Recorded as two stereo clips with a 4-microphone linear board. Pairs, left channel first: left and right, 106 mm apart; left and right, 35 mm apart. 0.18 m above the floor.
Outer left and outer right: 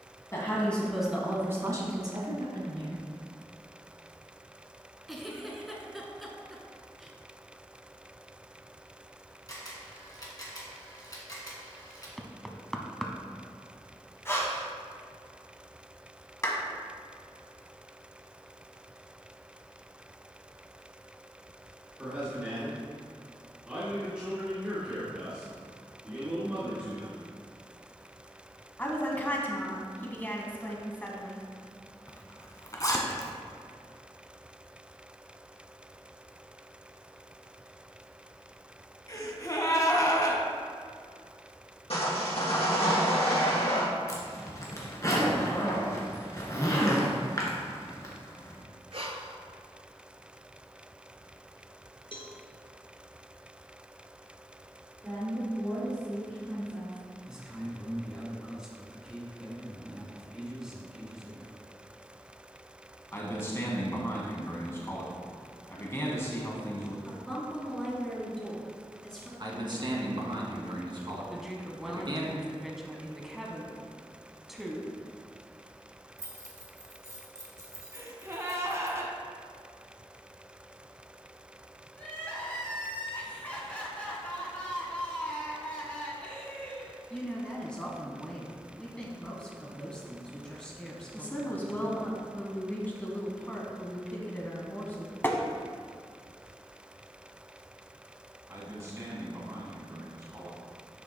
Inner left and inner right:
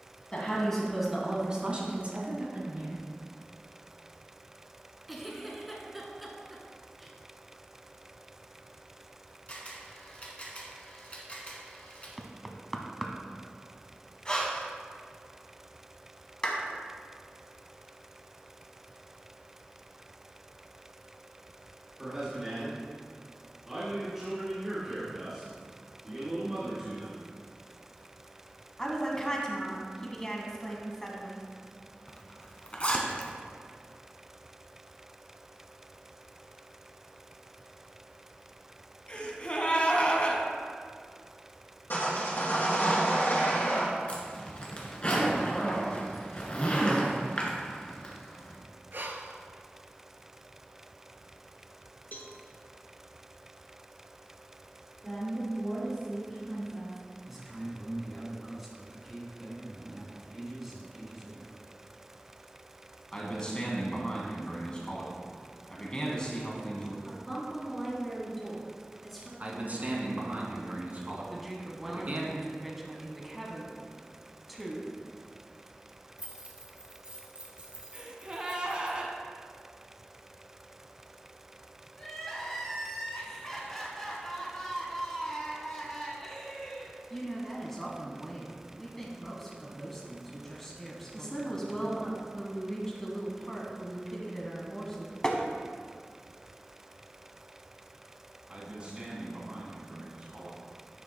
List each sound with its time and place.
0.3 s a woman speaking: 30° left (ahead or behind), 1.5 m; by 3.0 s 55° right (ahead or behind), 3 m
5.1 s a giggle: centre (ahead or behind), 1.1 m
9.5 s a camera shutter: 35° left (ahead or behind), 1.7 m
12.2 s knocking: 5° left (ahead or behind), 0.7 m
14.2 s breathing: 25° left (ahead or behind), 1.0 m
16.4 s a clap: 25° left (ahead or behind), 1.3 m
22.0 s a man speaking: 10° right (ahead or behind), 2.5 m
28.8 s a woman speaking: 20° left (ahead or behind), 1.2 m
32.1 s a zipper: 30° left (ahead or behind), 1.1 m
39.1 s a gasp: 30° left (ahead or behind), 1.0 m
41.9 s sawing: 65° left (ahead or behind), 2.5 m
44.1 s a zipper: 30° left (ahead or behind), 1.7 m
48.9 s breathing: 65° right (ahead or behind), 0.7 m
52.1 s a cowbell: 50° left (ahead or behind), 1.4 m
55.0 s a woman speaking: 10° right (ahead or behind), 2.5 m
57.3 s a man speaking: 5° right (ahead or behind), 2 m
63.1 s a man speaking: 25° left (ahead or behind), 1.4 m
67.0 s a woman speaking: 5° left (ahead or behind), 2.0 m
69.4 s a man speaking: 45° right (ahead or behind), 1.8 m
71.3 s a woman speaking: 5° right (ahead or behind), 1.1 m
76.2 s keys jangling: 30° right (ahead or behind), 1.6 m
77.9 s a gasp: 25° right (ahead or behind), 0.9 m
81.9 s crying: 15° left (ahead or behind), 1.7 m
87.1 s a woman speaking: 10° left (ahead or behind), 1.1 m
91.1 s a woman speaking: 15° left (ahead or behind), 1.1 m
95.2 s tapping: 20° left (ahead or behind), 0.9 m
98.5 s a man speaking: 30° right (ahead or behind), 1.8 m